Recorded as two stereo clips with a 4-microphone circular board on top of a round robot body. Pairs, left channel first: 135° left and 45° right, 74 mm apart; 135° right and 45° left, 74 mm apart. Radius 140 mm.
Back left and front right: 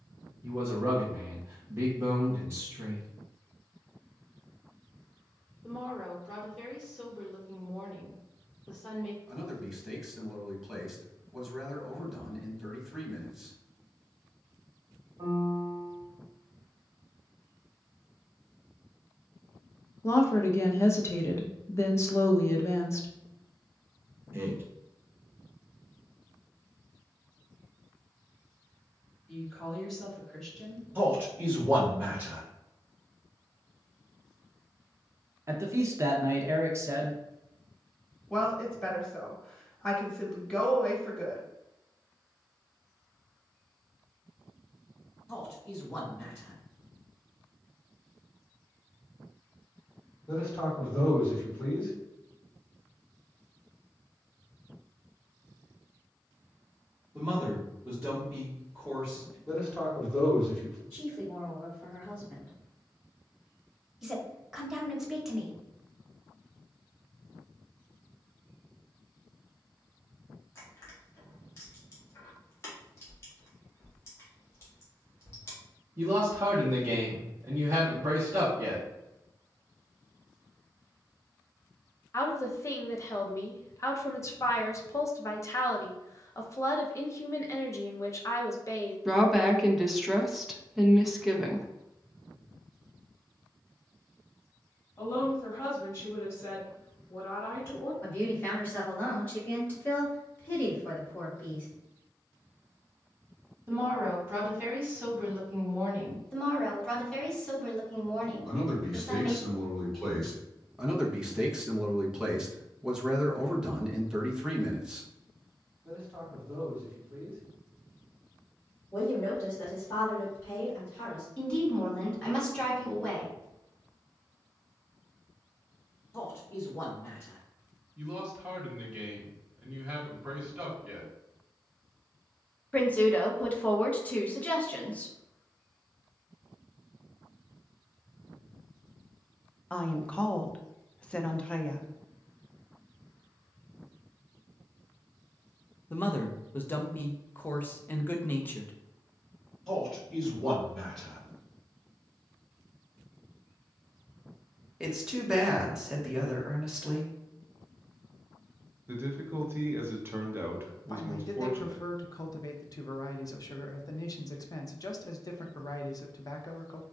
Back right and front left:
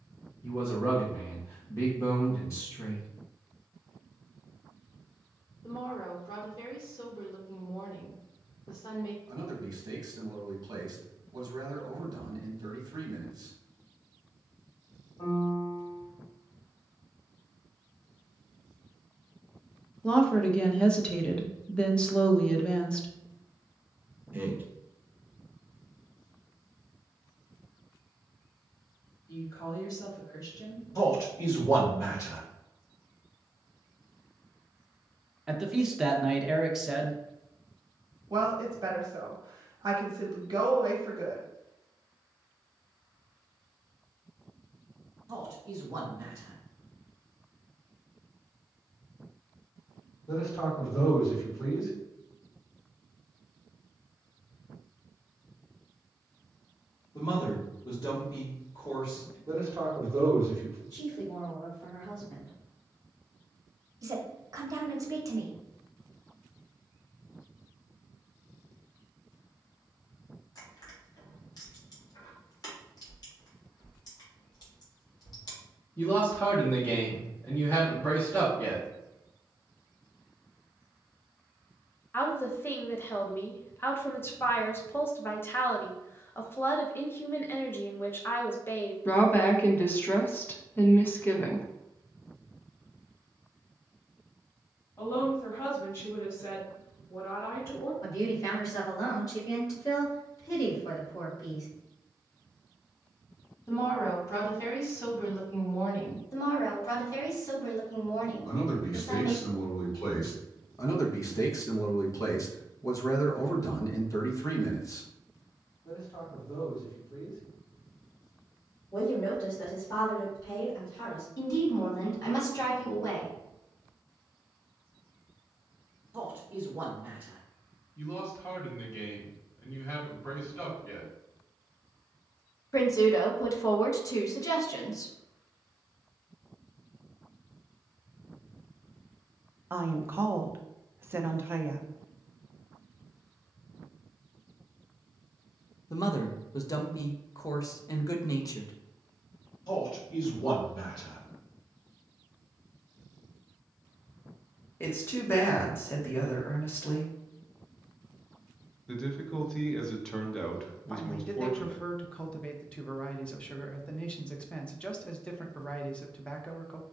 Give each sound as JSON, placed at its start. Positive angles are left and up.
{"t": 0.4, "sound": "a man speaking", "azimuth_deg": -100, "distance_m": 0.8}
{"t": 5.6, "sound": "a woman speaking", "azimuth_deg": -150, "distance_m": 2.0}
{"t": 9.3, "sound": "a man speaking", "azimuth_deg": 45, "distance_m": 1.0}
{"t": 15.2, "sound": "a piano", "azimuth_deg": -95, "distance_m": 1.0}
{"t": 20.0, "sound": "a woman speaking", "azimuth_deg": 155, "distance_m": 0.7}
{"t": 24.3, "sound": "a man speaking", "azimuth_deg": -5, "distance_m": 0.8}
{"t": 29.3, "sound": "a woman speaking", "azimuth_deg": -140, "distance_m": 1.5}
{"t": 30.9, "sound": "a man speaking", "azimuth_deg": -105, "distance_m": 1.3}
{"t": 35.5, "sound": "a man speaking", "azimuth_deg": -35, "distance_m": 0.8}
{"t": 38.3, "sound": "a woman speaking", "azimuth_deg": 65, "distance_m": 1.0}
{"t": 45.3, "sound": "a man speaking", "azimuth_deg": 75, "distance_m": 1.1}
{"t": 50.3, "sound": "a man speaking", "azimuth_deg": -160, "distance_m": 2.0}
{"t": 57.1, "sound": "a man speaking", "azimuth_deg": -130, "distance_m": 1.6}
{"t": 59.5, "sound": "a man speaking", "azimuth_deg": 50, "distance_m": 1.1}
{"t": 60.9, "sound": "a woman speaking", "azimuth_deg": -170, "distance_m": 1.8}
{"t": 64.0, "sound": "a woman speaking", "azimuth_deg": 40, "distance_m": 0.9}
{"t": 70.5, "sound": "crushing", "azimuth_deg": -170, "distance_m": 1.1}
{"t": 76.0, "sound": "a man speaking", "azimuth_deg": -90, "distance_m": 1.2}
{"t": 82.1, "sound": "a woman speaking", "azimuth_deg": 170, "distance_m": 0.8}
{"t": 89.0, "sound": "a woman speaking", "azimuth_deg": -130, "distance_m": 0.8}
{"t": 95.0, "sound": "a woman speaking", "azimuth_deg": 175, "distance_m": 1.8}
{"t": 98.0, "sound": "a woman speaking", "azimuth_deg": -160, "distance_m": 1.7}
{"t": 103.7, "sound": "a woman speaking", "azimuth_deg": -100, "distance_m": 1.7}
{"t": 106.3, "sound": "a woman speaking", "azimuth_deg": -145, "distance_m": 1.5}
{"t": 108.4, "sound": "a man speaking", "azimuth_deg": -135, "distance_m": 2.0}
{"t": 110.8, "sound": "a man speaking", "azimuth_deg": -120, "distance_m": 0.9}
{"t": 115.8, "sound": "a man speaking", "azimuth_deg": -115, "distance_m": 1.6}
{"t": 118.9, "sound": "a woman speaking", "azimuth_deg": -170, "distance_m": 1.9}
{"t": 121.4, "sound": "a woman speaking", "azimuth_deg": -150, "distance_m": 1.7}
{"t": 126.1, "sound": "a man speaking", "azimuth_deg": 95, "distance_m": 0.9}
{"t": 128.0, "sound": "a man speaking", "azimuth_deg": -110, "distance_m": 1.2}
{"t": 132.7, "sound": "a woman speaking", "azimuth_deg": -160, "distance_m": 0.7}
{"t": 139.7, "sound": "a woman speaking", "azimuth_deg": 70, "distance_m": 0.6}
{"t": 145.9, "sound": "a man speaking", "azimuth_deg": -165, "distance_m": 0.6}
{"t": 149.7, "sound": "a man speaking", "azimuth_deg": -140, "distance_m": 1.7}
{"t": 154.8, "sound": "a woman speaking", "azimuth_deg": -120, "distance_m": 1.1}
{"t": 158.9, "sound": "a man speaking", "azimuth_deg": -65, "distance_m": 0.8}
{"t": 160.9, "sound": "a man speaking", "azimuth_deg": 150, "distance_m": 0.6}